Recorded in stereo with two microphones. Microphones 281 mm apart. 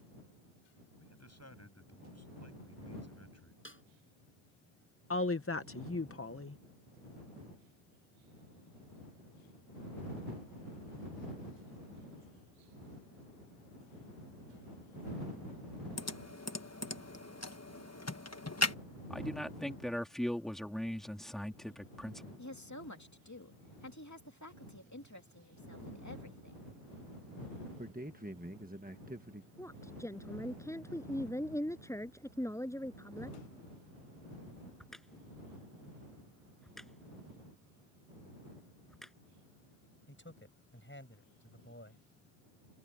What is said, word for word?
We have decided that the most likely means of entry. I'll leave that to you, Polly. I do not think that our field was arranged on scientific principles. He has so much to do, and he has the faculty of interesting himself in everything. For daydreaming is an activity. What, gentlemen, can't we even, in the church, acknowledge a republic? He took it and handed it to the boy.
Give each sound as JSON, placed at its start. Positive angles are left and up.
{"t": 1.0, "sound": "a man speaking", "side_deg": 65}
{"t": 3.6, "sound": "a snare drum", "side_deg": 45}
{"t": 5.1, "sound": "a woman speaking", "side_deg": 50}
{"t": 16.0, "sound": "typing on a keyboard", "side_deg": 65}
{"t": 19.1, "sound": "a man speaking", "side_deg": 0}
{"t": 22.4, "sound": "a woman speaking", "side_deg": 80}
{"t": 27.8, "sound": "a man speaking", "side_deg": -30}
{"t": 29.6, "sound": "a woman speaking", "side_deg": 10}
{"t": 34.8, "sound": "a crack", "side_deg": 0}
{"t": 40.1, "sound": "a man speaking", "side_deg": 45}